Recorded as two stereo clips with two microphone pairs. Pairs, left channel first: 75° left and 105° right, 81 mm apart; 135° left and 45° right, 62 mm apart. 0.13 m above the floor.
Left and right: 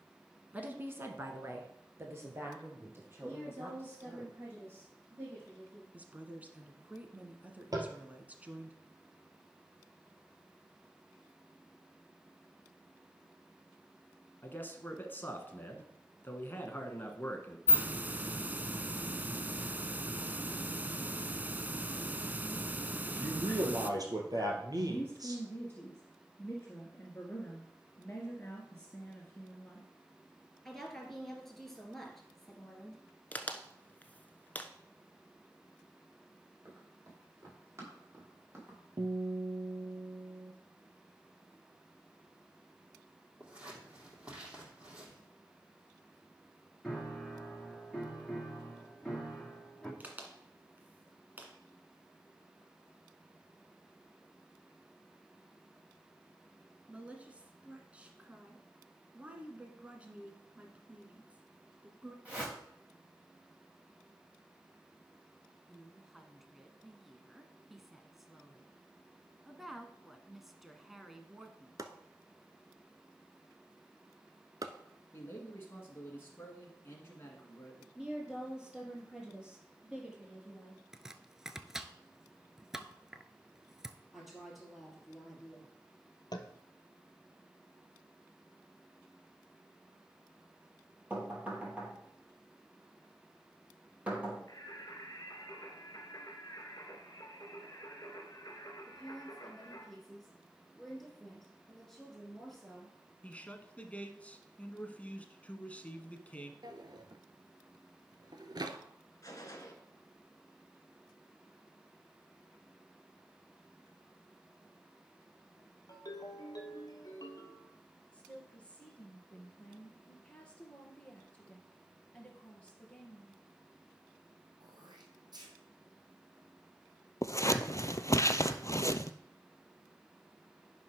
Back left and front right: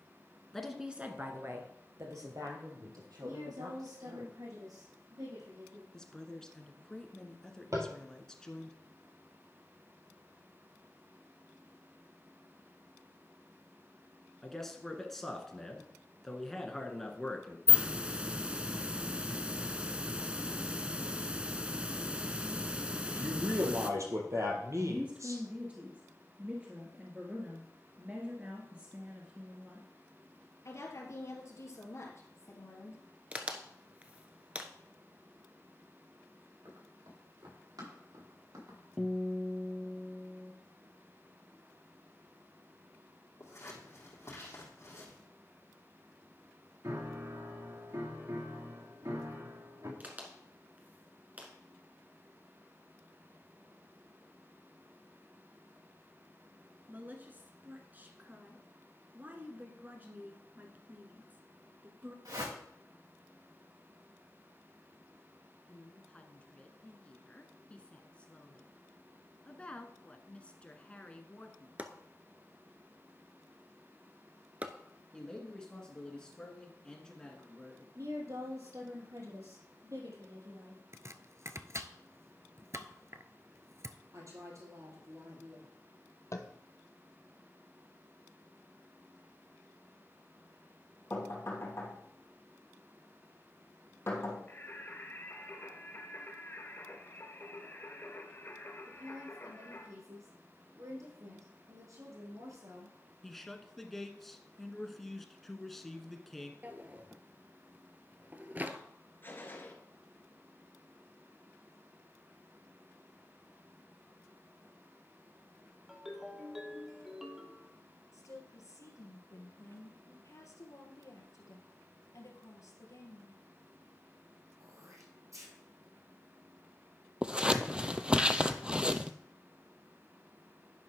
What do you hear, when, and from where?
0.5 s a woman speaking: 150° right, 1.3 m; by 4.2 s 45° right, 5.5 m
3.2 s a woman speaking: 45° right, 5.5 m
5.9 s a woman speaking: 155° right, 1.2 m
7.7 s tapping: 70° right, 2 m
14.4 s a man speaking: 55° left, 1.4 m
17.7 s a hiss: 75° right, 0.6 m
23.2 s a man speaking: 75° right, 2.5 m
24.9 s a woman speaking: 10° left, 1.8 m
30.6 s a woman speaking: 160° left, 3 m
33.3 s a crack: 15° left, 1.0 m
36.6 s running footsteps: 55° right, 6 m; by 38.8 s 45° right, 5.5 m
39.0 s a guitar: 125° right, 0.9 m
43.4 s scissors: straight behind, 3.5 m
46.8 s a piano: 15° right, 2.5 m
50.0 s a crack: 65° right, 1.8 m
56.9 s a woman speaking: 50° right, 1.5 m
62.2 s a whoosh: 35° right, 4.5 m
65.7 s a woman speaking: 165° left, 1.1 m
71.8 s chopping: 100° right, 0.8 m
75.1 s a man speaking: 70° left, 1.8 m
78.0 s a woman speaking: 25° right, 3.5 m
80.9 s chopping: 20° right, 0.6 m
84.1 s a woman speaking: 20° right, 3 m
86.3 s tapping: 100° left, 1.0 m
91.1 s knocking: straight behind, 3 m
94.5 s singing: 95° left, 2.5 m
98.9 s a woman speaking: 15° right, 5.5 m
103.2 s a man speaking: 55° left, 1.1 m
106.6 s a drawer: 100° right, 0.8 m
109.2 s a gunshot: 95° left, 1.6 m
115.9 s a ringtone: 40° left, 1.5 m
118.1 s a woman speaking: 145° left, 2.5 m
124.6 s throat clearing: 75° right, 2.5 m
127.2 s scissors: 25° left, 0.6 m